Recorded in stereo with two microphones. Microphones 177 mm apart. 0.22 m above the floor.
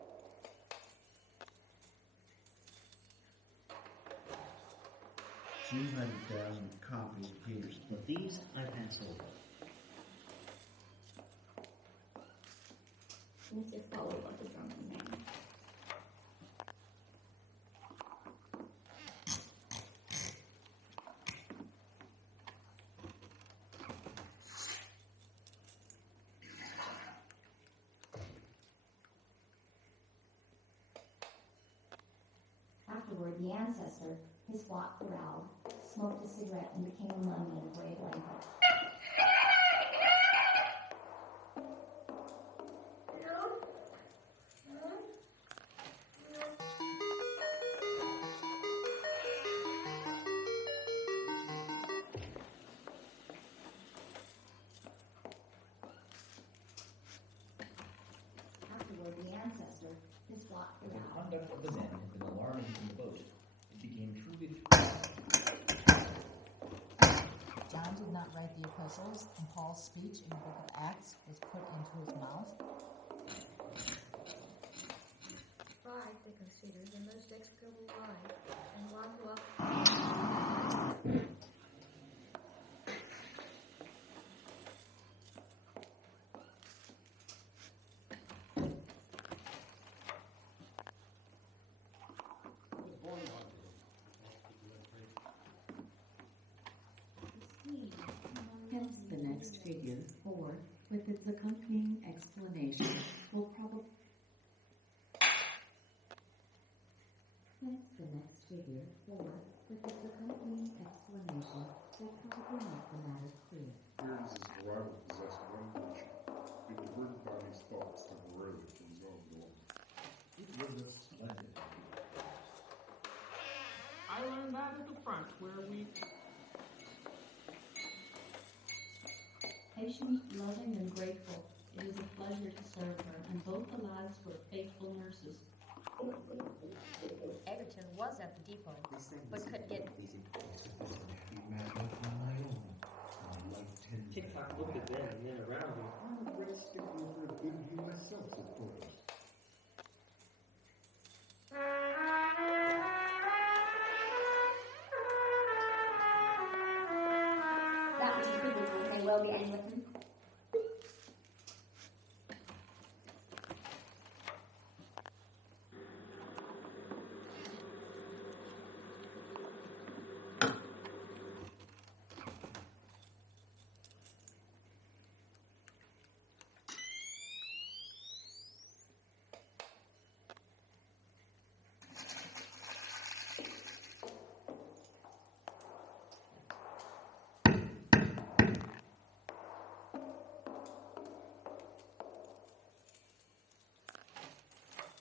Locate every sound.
5.6 s a man speaking: centre (ahead or behind), 3 m
7.9 s a man speaking: 50° right (ahead or behind), 3.5 m
13.5 s a woman speaking: 15° right (ahead or behind), 5.5 m
19.3 s tape being pulled: 20° left (ahead or behind), 1.5 m
24.2 s tearing paper: 20° right (ahead or behind), 2.5 m
26.4 s a splash: 60° right (ahead or behind), 2.5 m
28.1 s a gunshot: 5° right (ahead or behind), 3 m
32.9 s a woman speaking: centre (ahead or behind), 6.5 m
38.6 s a scream: 55° right (ahead or behind), 4.5 m
43.1 s a child speaking: 15° right (ahead or behind), 2.5 m
46.6 s a ringtone: 25° left (ahead or behind), 0.7 m
52.1 s a gunshot: 5° right (ahead or behind), 0.8 m
58.7 s a woman speaking: 45° right (ahead or behind), 3 m
60.8 s a man speaking: 60° right (ahead or behind), 4.5 m
64.7 s a door slam: 20° right (ahead or behind), 0.6 m
67.7 s a woman speaking: 25° left (ahead or behind), 1.0 m
73.3 s a squeak: 30° right (ahead or behind), 0.7 m
75.8 s a woman speaking: 15° right (ahead or behind), 2.5 m
79.6 s a bird: 25° left (ahead or behind), 1.0 m
81.0 s a thud: 85° right, 0.9 m
82.9 s a splash: 70° right (ahead or behind), 3 m
88.6 s knocking: 30° right (ahead or behind), 1.1 m
92.7 s a man speaking: 30° right (ahead or behind), 1.6 m
97.3 s a woman speaking: 45° right (ahead or behind), 2.5 m
98.7 s a woman speaking: 50° right (ahead or behind), 2 m
102.8 s a snare drum: 45° right (ahead or behind), 2.5 m
105.2 s a clap: 30° left (ahead or behind), 1.0 m
107.6 s a woman speaking: 15° left (ahead or behind), 3 m
114.0 s a man speaking: 65° right (ahead or behind), 3 m
120.4 s a man speaking: 50° right (ahead or behind), 6 m
124.1 s a woman speaking: 5° right (ahead or behind), 1.5 m
126.0 s a clink: 5° right (ahead or behind), 5 m
129.8 s a woman speaking: centre (ahead or behind), 6.5 m
136.0 s laughter: 10° right (ahead or behind), 6 m
137.5 s a woman speaking: centre (ahead or behind), 1.1 m
138.9 s a man speaking: 20° right (ahead or behind), 2 m
140.4 s a man speaking: 70° right (ahead or behind), 4 m
144.1 s a man speaking: 40° right (ahead or behind), 5.5 m
146.0 s a man speaking: 50° right (ahead or behind), 6 m
151.5 s a trumpet: centre (ahead or behind), 3 m
158.0 s a woman speaking: 20° right (ahead or behind), 1.7 m
160.5 s a cowbell: 65° right (ahead or behind), 2 m
165.7 s boiling: 10° left (ahead or behind), 3 m
170.4 s tapping: 10° left (ahead or behind), 1.0 m
176.7 s a camera shutter: 5° right (ahead or behind), 1.4 m
181.8 s crumpling: 15° right (ahead or behind), 5 m
187.4 s hammering: 25° right (ahead or behind), 0.7 m